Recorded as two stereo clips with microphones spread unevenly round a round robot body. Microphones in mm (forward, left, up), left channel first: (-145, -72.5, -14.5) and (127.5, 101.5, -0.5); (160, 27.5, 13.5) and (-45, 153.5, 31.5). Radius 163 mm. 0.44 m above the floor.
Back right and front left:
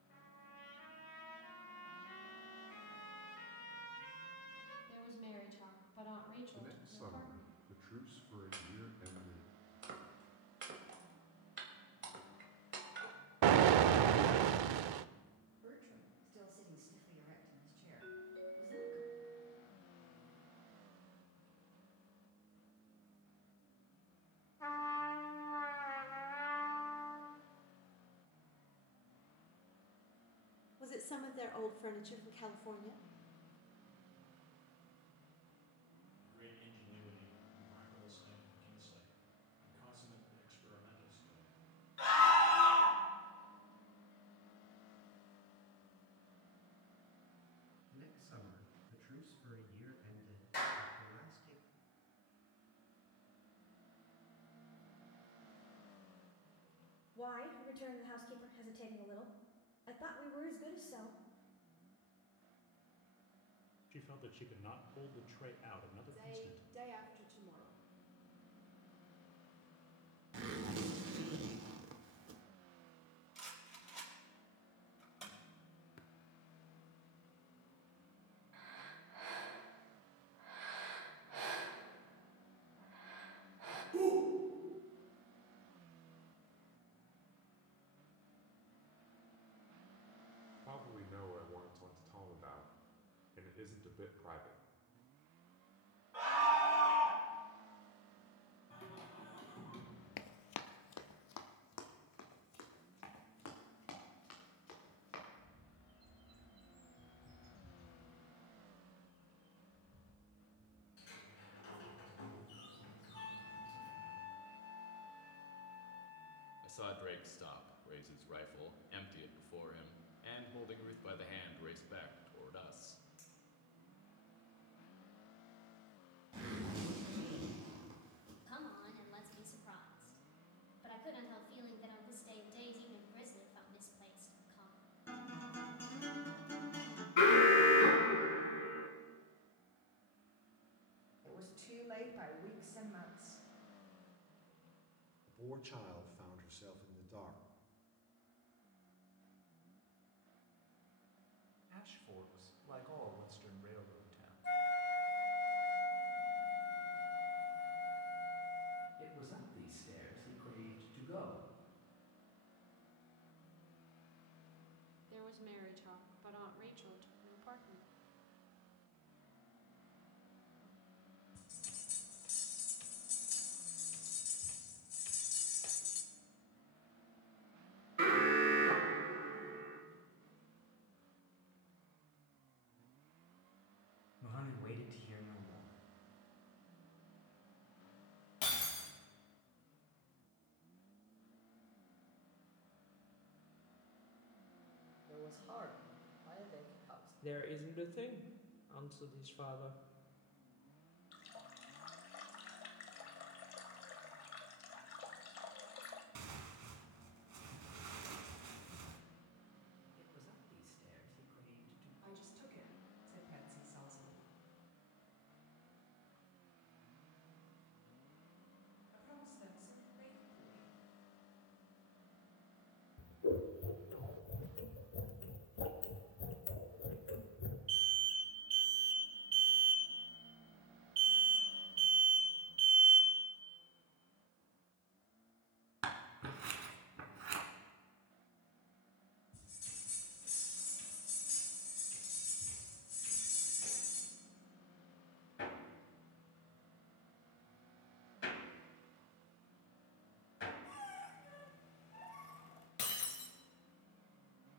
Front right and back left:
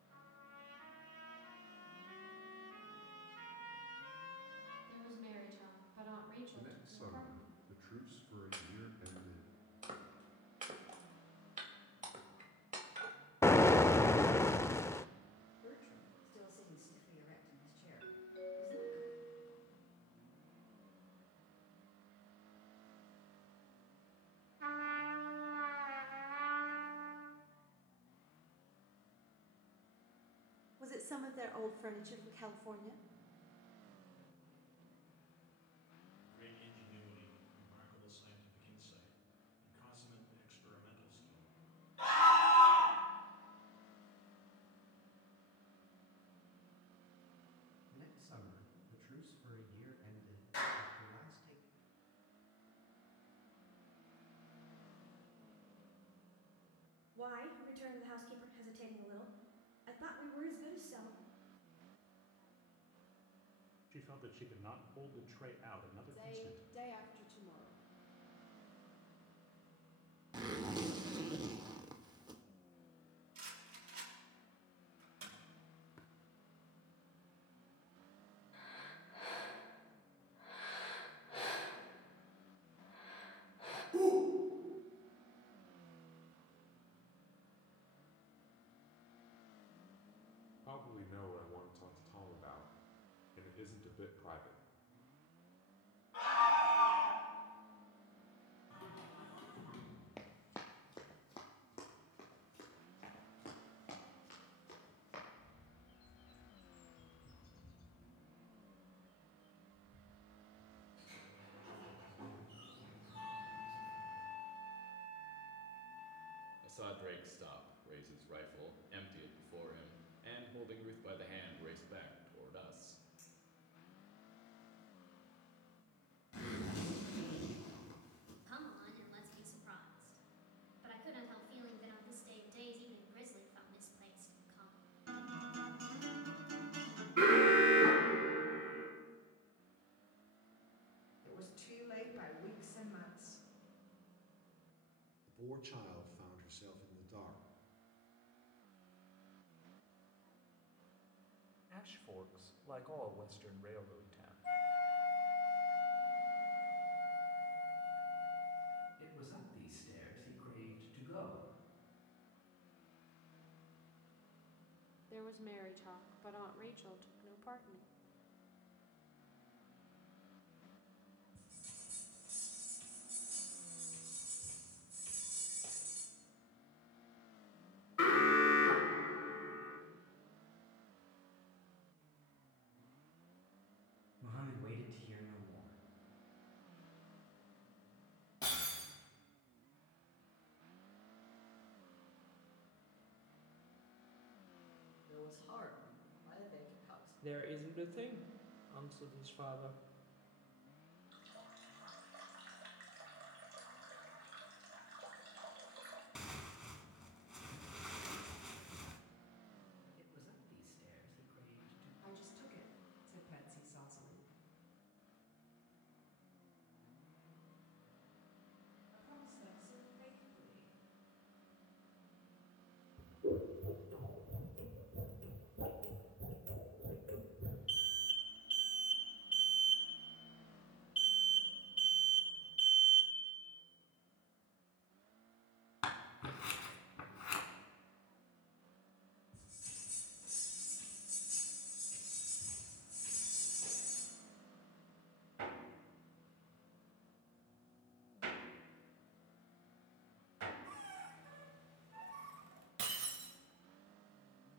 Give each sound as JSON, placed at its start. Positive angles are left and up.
{"t": 0.1, "sound": "a trumpet", "azimuth_deg": -170, "distance_m": 4.5}
{"t": 4.9, "sound": "a woman speaking", "azimuth_deg": 140, "distance_m": 4.0}
{"t": 6.5, "sound": "a man speaking", "azimuth_deg": 110, "distance_m": 6.0}
{"t": 8.5, "sound": "chopping", "azimuth_deg": 90, "distance_m": 2.0}
{"t": 13.4, "sound": "an explosion", "azimuth_deg": 45, "distance_m": 0.5}
{"t": 15.6, "sound": "a woman speaking", "azimuth_deg": 0, "distance_m": 2.5}
{"t": 18.0, "sound": "a doorbell", "azimuth_deg": 105, "distance_m": 5.0}
{"t": 24.6, "sound": "a trumpet", "azimuth_deg": 140, "distance_m": 1.0}
{"t": 30.8, "sound": "a woman speaking", "azimuth_deg": -140, "distance_m": 0.8}
{"t": 36.2, "sound": "a man speaking", "azimuth_deg": -45, "distance_m": 4.5}
{"t": 42.0, "sound": "a scream", "azimuth_deg": -100, "distance_m": 5.0}
{"t": 47.9, "sound": "a man speaking", "azimuth_deg": 80, "distance_m": 5.5}
{"t": 50.5, "sound": "a clap", "azimuth_deg": -85, "distance_m": 7.0}
{"t": 57.1, "sound": "a woman speaking", "azimuth_deg": 140, "distance_m": 1.4}
{"t": 63.9, "sound": "a man speaking", "azimuth_deg": -145, "distance_m": 0.9}
{"t": 66.1, "sound": "a woman speaking", "azimuth_deg": -20, "distance_m": 1.0}
{"t": 70.3, "sound": "a zipper", "azimuth_deg": 75, "distance_m": 1.0}
{"t": 73.3, "sound": "a rattle", "azimuth_deg": 120, "distance_m": 5.0}
{"t": 76.0, "sound": "tapping", "azimuth_deg": -100, "distance_m": 0.8}
{"t": 78.5, "sound": "breathing", "azimuth_deg": 30, "distance_m": 3.0}
{"t": 83.9, "sound": "a shout", "azimuth_deg": 85, "distance_m": 0.8}
{"t": 90.6, "sound": "a man speaking", "azimuth_deg": -35, "distance_m": 0.9}
{"t": 96.1, "sound": "a scream", "azimuth_deg": -50, "distance_m": 4.5}
{"t": 98.7, "sound": "singing", "azimuth_deg": -75, "distance_m": 3.0}
{"t": 100.2, "sound": "running footsteps", "azimuth_deg": -125, "distance_m": 0.6}
{"t": 105.4, "sound": "a bird", "azimuth_deg": -10, "distance_m": 2.5}
{"t": 111.0, "sound": "a sliding door", "azimuth_deg": -140, "distance_m": 3.5}
{"t": 113.1, "sound": "a flute", "azimuth_deg": -70, "distance_m": 2.0}
{"t": 116.6, "sound": "a man speaking", "azimuth_deg": -165, "distance_m": 1.0}
{"t": 123.2, "sound": "a clink", "azimuth_deg": -90, "distance_m": 5.0}
{"t": 126.3, "sound": "a zipper", "azimuth_deg": -40, "distance_m": 3.0}
{"t": 128.5, "sound": "a woman speaking", "azimuth_deg": 140, "distance_m": 3.0}
{"t": 135.1, "sound": "a guitar", "azimuth_deg": 130, "distance_m": 2.5}
{"t": 137.2, "sound": "an alarm", "azimuth_deg": -150, "distance_m": 2.5}
{"t": 141.2, "sound": "a woman speaking", "azimuth_deg": -45, "distance_m": 3.0}
{"t": 145.3, "sound": "a man speaking", "azimuth_deg": 115, "distance_m": 1.7}
{"t": 151.7, "sound": "a man speaking", "azimuth_deg": 65, "distance_m": 2.0}
{"t": 154.4, "sound": "a flute", "azimuth_deg": -90, "distance_m": 0.6}
{"t": 159.0, "sound": "a man speaking", "azimuth_deg": -75, "distance_m": 5.5}
{"t": 165.1, "sound": "a woman speaking", "azimuth_deg": 40, "distance_m": 1.2}
{"t": 171.3, "sound": "a bell", "azimuth_deg": -140, "distance_m": 1.1}
{"t": 178.0, "sound": "an alarm", "azimuth_deg": -30, "distance_m": 1.6}
{"t": 184.2, "sound": "a man speaking", "azimuth_deg": -165, "distance_m": 1.6}
{"t": 188.4, "sound": "breaking glass", "azimuth_deg": -110, "distance_m": 5.0}
{"t": 195.1, "sound": "a man speaking", "azimuth_deg": -45, "distance_m": 1.9}
{"t": 197.2, "sound": "a woman speaking", "azimuth_deg": -175, "distance_m": 0.9}
{"t": 201.1, "sound": "a running tap", "azimuth_deg": -150, "distance_m": 1.3}
{"t": 206.2, "sound": "tearing paper", "azimuth_deg": 60, "distance_m": 1.5}
{"t": 210.0, "sound": "a man speaking", "azimuth_deg": 100, "distance_m": 5.5}
{"t": 212.0, "sound": "a woman speaking", "azimuth_deg": 10, "distance_m": 5.5}
{"t": 218.9, "sound": "a woman speaking", "azimuth_deg": -150, "distance_m": 5.5}
{"t": 223.0, "sound": "scissors", "azimuth_deg": -160, "distance_m": 1.3}
{"t": 227.7, "sound": "an alarm", "azimuth_deg": 35, "distance_m": 6.5}
{"t": 235.8, "sound": "scissors", "azimuth_deg": -20, "distance_m": 1.5}
{"t": 239.3, "sound": "a bell", "azimuth_deg": -115, "distance_m": 6.5}
{"t": 245.4, "sound": "hammering", "azimuth_deg": 160, "distance_m": 1.7}
{"t": 250.6, "sound": "a squeak", "azimuth_deg": 145, "distance_m": 1.5}
{"t": 252.8, "sound": "breaking glass", "azimuth_deg": 175, "distance_m": 2.5}